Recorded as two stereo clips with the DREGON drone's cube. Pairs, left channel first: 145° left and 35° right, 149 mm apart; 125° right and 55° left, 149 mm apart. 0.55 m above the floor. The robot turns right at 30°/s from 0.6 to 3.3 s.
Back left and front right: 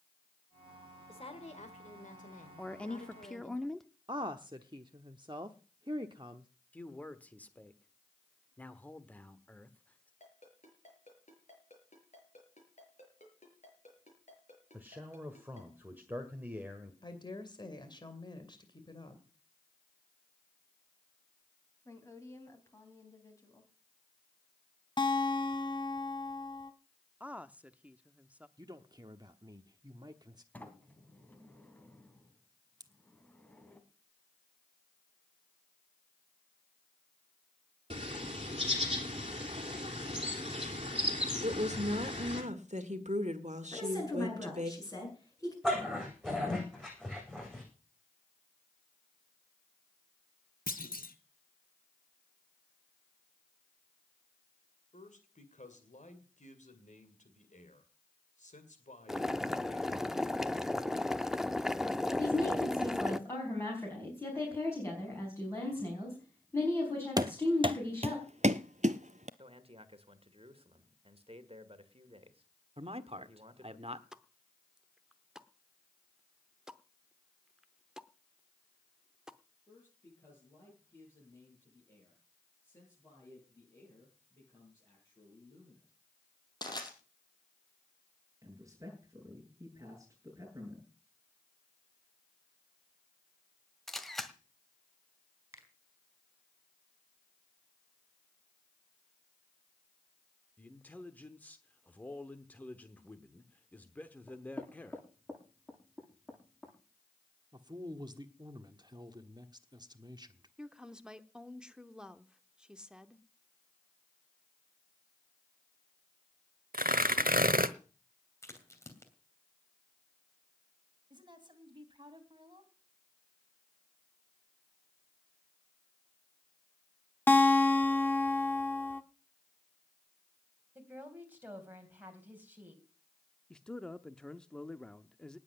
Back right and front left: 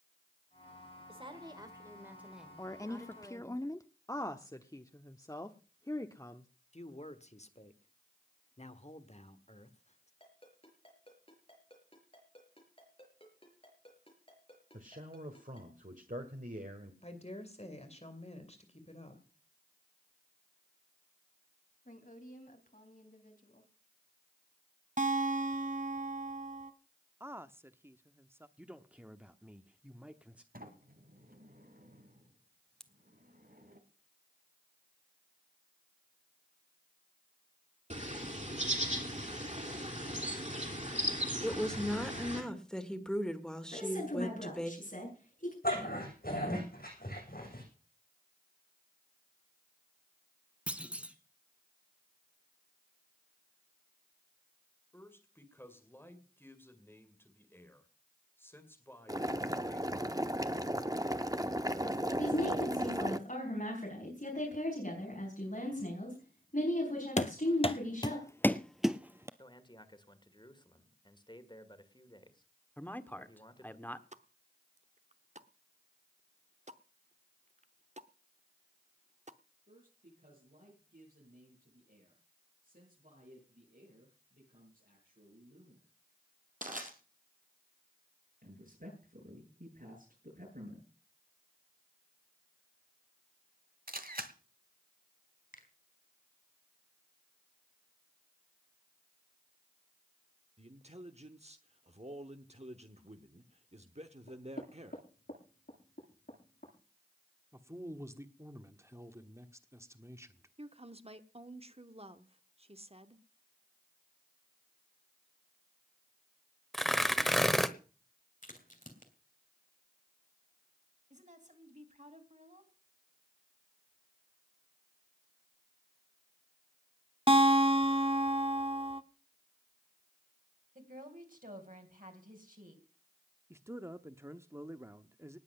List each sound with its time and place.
1.1 s a woman speaking: 100° left, 1.4 m; by 3.6 s 165° left, 1.4 m
2.6 s a woman speaking: 150° right, 0.6 m; by 3.9 s 130° right, 0.6 m
4.1 s a woman speaking: 70° right, 0.8 m
6.7 s a man speaking: 140° right, 1.2 m
10.2 s a ringtone: 175° right, 6 m
14.7 s a man speaking: 40° left, 1.5 m
17.0 s a woman speaking: 160° right, 2.5 m
21.9 s a woman speaking: 145° right, 3 m
25.0 s a guitar: 85° left, 1.2 m
27.2 s a woman speaking: 25° left, 0.6 m
28.6 s a man speaking: 15° right, 0.8 m
30.5 s a sliding door: 65° left, 2 m
32.8 s a pop: 40° right, 1.1 m
37.9 s a bird: 15° left, 3 m
41.4 s a woman speaking: 40° right, 1.7 m
43.7 s a woman speaking: 150° right, 7.5 m
45.6 s a dog barking: 125° right, 8.5 m
50.7 s a clunk: 140° left, 1.2 m
54.9 s a man speaking: 165° left, 2.5 m
59.1 s boiling: 50° left, 0.7 m
62.2 s a woman speaking: 140° right, 5 m
67.2 s running footsteps: 95° right, 1.0 m; by 69.3 s 15° right, 0.8 m
69.4 s a man speaking: 75° right, 1.8 m
72.8 s a man speaking: 50° right, 1.2 m
74.1 s a pop: 50° left, 0.8 m
79.7 s a man speaking: 75° left, 8.5 m
86.6 s crushing: 85° left, 3.5 m
88.4 s a man speaking: 35° left, 8.5 m
93.9 s a camera shutter: 55° left, 1.4 m
95.5 s a finger snap: 110° right, 4 m
100.6 s a man speaking: 70° left, 1.0 m
104.3 s knocking: 135° right, 9.5 m
107.5 s a man speaking: straight ahead, 1.3 m
110.6 s a woman speaking: 50° left, 0.9 m
116.7 s tearing paper: 35° right, 0.9 m
118.4 s a crack: 145° right, 2.5 m
121.1 s a woman speaking: 25° left, 3 m
127.3 s a guitar: 75° left, 0.9 m
130.8 s a woman speaking: 45° left, 3.5 m
133.5 s a man speaking: 75° left, 0.6 m